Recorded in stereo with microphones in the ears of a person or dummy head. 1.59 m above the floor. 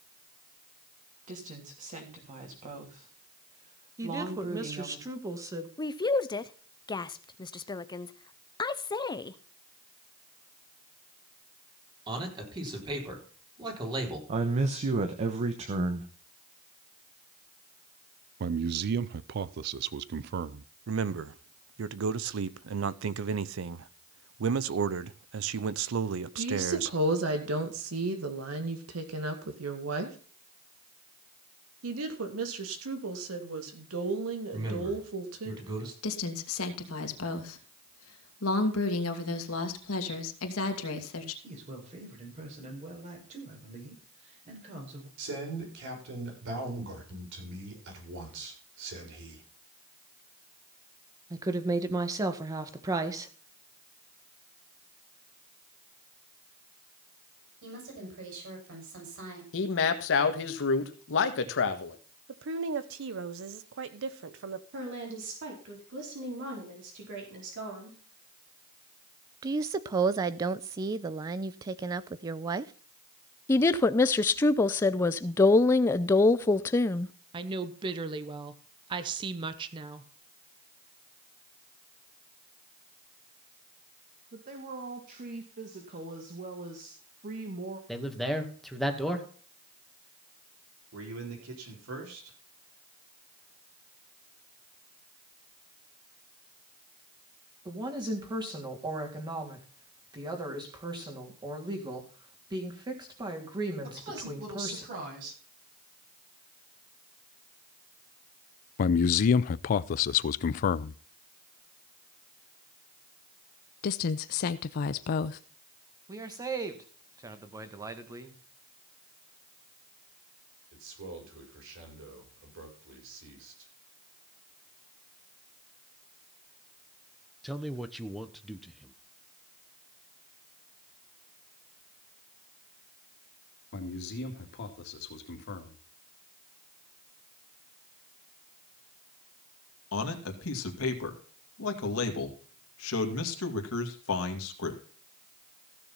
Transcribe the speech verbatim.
Distance sanctifies both. You Long did what Mister Struble said. We fused it, gasped Mister Spillikins. I say. On it, a piece of paper, like a label. I miss you at every turn. My museum hypothesis was confirmed. Remember, you're to go to sleep and not think of anything. Wemyss ordered as she went slowly upstairs. Do you suppose I don't see the line you've taken up with your wife? He did what Mister Struble said was doling a Remember, doleful tune. To go to... Distance sanctifies both. Long brooding over those lost pleasures exaggerates their... She is well favored in person and well liked too, I believe. And comes of... Send Captain Baumgarten to me at once, said he. I could have made it myself for half the price. He must have been pretty sure from some sign. He maps out his route like a traveler. The pruning of tea roses is quite different from the... Her land is spiked with glistening monuments to greatness gone. Do you suppose I don't see the line you've taken up with your wife? He did what Mister Struble said was doling a doleful tune. I know bitterly well. I see much now. But they were all tree physical as well as free more. They lived there, through that door. Were you in the kitchen first? The one is impersonal or economic. The other is personal or legal, being fixed by agreements between persons. My museum hypothesis was confirmed. Distance sanctifies both. We are saved, shouted the boy delightedly. It swelled to a crescendo, abruptly ceased. Tell me what you want to do to him. My museum hypothesis was confirmed. On it, a piece of paper, like a label, showed Mister Wicker's fine script.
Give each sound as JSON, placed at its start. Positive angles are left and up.
{"t": 1.3, "sound": "a woman speaking", "side_deg": -40, "distance_m": 3.0}
{"t": 4.0, "sound": "a woman speaking", "side_deg": -15, "distance_m": 1.3}
{"t": 5.8, "sound": "a woman speaking", "side_deg": 20, "distance_m": 0.8}
{"t": 12.1, "sound": "a man speaking", "side_deg": -25, "distance_m": 4.5}
{"t": 14.3, "sound": "a man speaking", "side_deg": -35, "distance_m": 1.1}
{"t": 18.4, "sound": "a man speaking", "side_deg": -55, "distance_m": 0.7}
{"t": 20.9, "sound": "a man speaking", "side_deg": -70, "distance_m": 0.8}
{"t": 26.4, "sound": "a woman speaking", "side_deg": -80, "distance_m": 2.5}
{"t": 31.8, "sound": "a woman speaking", "side_deg": -85, "distance_m": 3.0}
{"t": 34.5, "sound": "a man speaking", "side_deg": -25, "distance_m": 8.0}
{"t": 36.0, "sound": "a woman speaking", "side_deg": 85, "distance_m": 2.5}
{"t": 41.4, "sound": "a man speaking", "side_deg": -40, "distance_m": 5.5}
{"t": 45.2, "sound": "a man speaking", "side_deg": -70, "distance_m": 6.5}
{"t": 51.3, "sound": "a woman speaking", "side_deg": -20, "distance_m": 1.7}
{"t": 57.6, "sound": "a woman speaking", "side_deg": -75, "distance_m": 6.5}
{"t": 59.5, "sound": "a man speaking", "side_deg": 65, "distance_m": 1.6}
{"t": 62.3, "sound": "a woman speaking", "side_deg": -65, "distance_m": 1.4}
{"t": 64.7, "sound": "a woman speaking", "side_deg": -70, "distance_m": 4.0}
{"t": 69.4, "sound": "a woman speaking", "side_deg": -20, "distance_m": 0.6}
{"t": 73.5, "sound": "a woman speaking", "side_deg": 15, "distance_m": 0.5}
{"t": 77.3, "sound": "a woman speaking", "side_deg": -30, "distance_m": 1.1}
{"t": 84.3, "sound": "a woman speaking", "side_deg": -45, "distance_m": 2.0}
{"t": 87.9, "sound": "a man speaking", "side_deg": 0, "distance_m": 2.5}
{"t": 90.9, "sound": "a man speaking", "side_deg": -85, "distance_m": 4.0}
{"t": 97.7, "sound": "a woman speaking", "side_deg": -25, "distance_m": 3.5}
{"t": 103.8, "sound": "a woman speaking", "side_deg": -50, "distance_m": 9.5}
{"t": 108.8, "sound": "a man speaking", "side_deg": 45, "distance_m": 0.5}
{"t": 113.8, "sound": "a woman speaking", "side_deg": 50, "distance_m": 0.7}
{"t": 116.1, "sound": "a man speaking", "side_deg": -20, "distance_m": 1.8}
{"t": 120.7, "sound": "a man speaking", "side_deg": -70, "distance_m": 6.5}
{"t": 127.4, "sound": "a man speaking", "side_deg": 0, "distance_m": 0.9}
{"t": 133.7, "sound": "a man speaking", "side_deg": 60, "distance_m": 2.5}
{"t": 139.9, "sound": "a man speaking", "side_deg": 80, "distance_m": 2.5}